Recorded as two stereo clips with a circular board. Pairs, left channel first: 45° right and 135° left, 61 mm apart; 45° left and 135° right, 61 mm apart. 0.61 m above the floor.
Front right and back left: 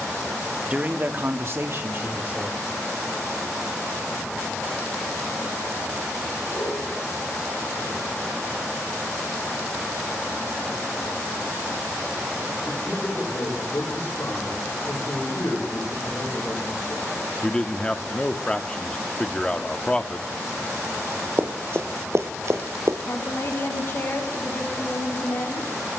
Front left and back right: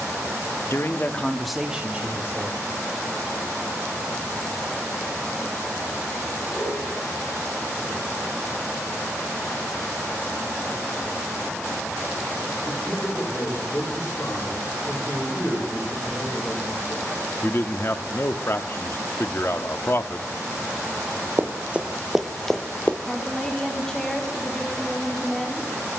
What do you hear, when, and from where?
0.7 s a man speaking: 70° left, 1.1 m; by 2.6 s 175° right, 1.7 m
6.5 s a whoosh: 5° right, 9.5 m
12.7 s a man speaking: straight ahead, 7 m
17.4 s a man speaking: 25° left, 0.7 m
21.4 s running footsteps: 175° left, 1.1 m; by 23.0 s 110° left, 1.1 m
23.1 s a woman speaking: 30° right, 1.8 m